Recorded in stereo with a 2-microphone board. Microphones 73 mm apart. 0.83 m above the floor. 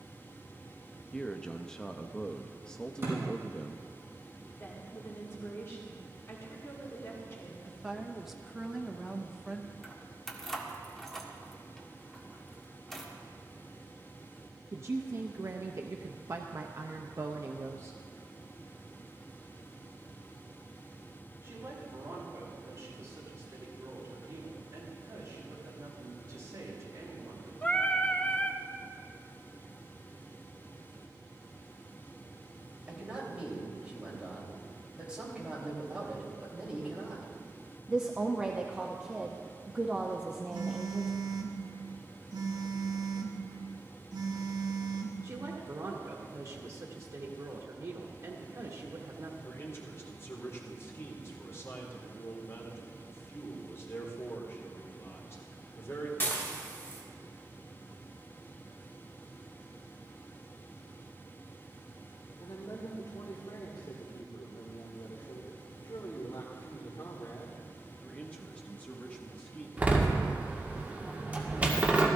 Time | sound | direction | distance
1.1 | a man speaking | 10° left (ahead or behind) | 0.6 m
3.0 | a thud | 35° right (ahead or behind) | 5.5 m
4.6 | a woman speaking | 40° left (ahead or behind) | 1.9 m
7.7 | a woman speaking | 5° right (ahead or behind) | 0.9 m
9.8 | keys jangling | 5° left (ahead or behind) | 1.4 m
14.7 | a man speaking | 40° right (ahead or behind) | 0.6 m
21.4 | a woman speaking | 40° right (ahead or behind) | 5.5 m
27.6 | singing | 20° left (ahead or behind) | 0.6 m
32.9 | a man speaking | 10° right (ahead or behind) | 3.5 m
37.9 | a woman speaking | 10° right (ahead or behind) | 0.7 m
40.5 | a phone buzzing | 80° right | 2.5 m
45.2 | a woman speaking | 45° right (ahead or behind) | 1.2 m
49.4 | a man speaking | 40° left (ahead or behind) | 2.0 m
56.2 | dishes clattering | 30° left (ahead or behind) | 2.5 m
62.4 | a man speaking | 75° left (ahead or behind) | 2.5 m
68.0 | a man speaking | 20° left (ahead or behind) | 1.0 m
69.8 | a door slam | 20° right (ahead or behind) | 1.7 m